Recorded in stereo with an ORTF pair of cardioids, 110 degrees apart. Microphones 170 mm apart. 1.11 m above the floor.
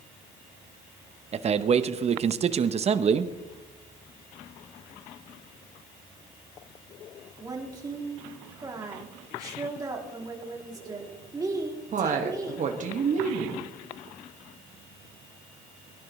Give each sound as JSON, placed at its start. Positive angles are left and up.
{"t": 1.3, "sound": "a man speaking", "azimuth_deg": -35, "distance_m": 0.8}
{"t": 7.4, "sound": "a woman speaking", "azimuth_deg": -20, "distance_m": 3.0}
{"t": 11.9, "sound": "a woman speaking", "azimuth_deg": -45, "distance_m": 1.7}